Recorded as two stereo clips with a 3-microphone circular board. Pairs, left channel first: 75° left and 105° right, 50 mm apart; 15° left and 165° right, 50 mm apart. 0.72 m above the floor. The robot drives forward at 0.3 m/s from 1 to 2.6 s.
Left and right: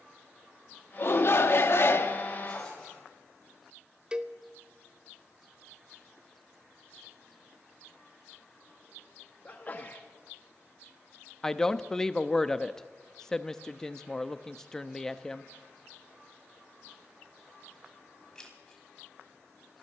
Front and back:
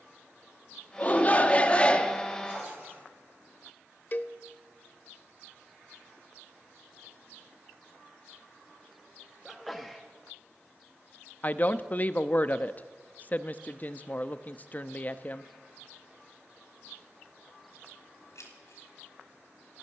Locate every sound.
1.0 s a shout: 60° left, 1.3 m; by 2.2 s 80° left, 1.2 m
2.5 s a drawer: 150° left, 9.5 m
4.1 s a cowbell: 30° right, 0.8 m
9.4 s a sneeze: 105° left, 1.2 m
11.4 s a woman speaking: 5° left, 0.6 m
18.4 s keys jangling: straight ahead, 3 m